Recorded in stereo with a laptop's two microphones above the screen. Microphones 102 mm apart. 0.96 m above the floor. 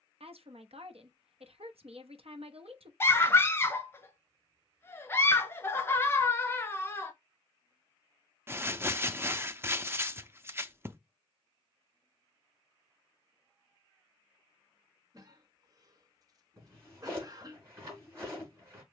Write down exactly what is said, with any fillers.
As for my garden, it hurts me every time I go into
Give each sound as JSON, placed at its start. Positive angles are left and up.
{"t": 0.2, "sound": "a woman speaking", "side_deg": -75, "distance_m": 0.9}
{"t": 3.0, "sound": "a scream", "side_deg": 25, "distance_m": 0.9}
{"t": 8.5, "sound": "crumpling", "side_deg": -25, "distance_m": 0.5}
{"t": 15.1, "sound": "a cough", "side_deg": -40, "distance_m": 1.5}
{"t": 16.6, "sound": "a drawer", "side_deg": -25, "distance_m": 4.0}